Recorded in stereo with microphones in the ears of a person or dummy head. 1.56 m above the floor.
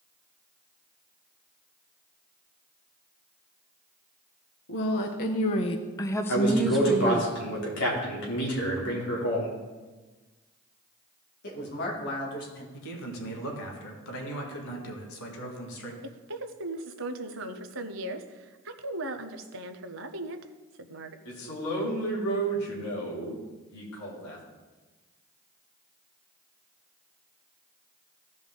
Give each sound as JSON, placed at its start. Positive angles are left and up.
{"t": 4.7, "sound": "a woman speaking", "side_deg": 55, "distance_m": 0.8}
{"t": 6.3, "sound": "a man speaking", "side_deg": 60, "distance_m": 3.0}
{"t": 11.4, "sound": "a woman speaking", "side_deg": 55, "distance_m": 2.0}
{"t": 12.7, "sound": "a man speaking", "side_deg": 80, "distance_m": 1.8}
{"t": 16.0, "sound": "a woman speaking", "side_deg": -65, "distance_m": 0.5}
{"t": 21.2, "sound": "a man speaking", "side_deg": 80, "distance_m": 2.5}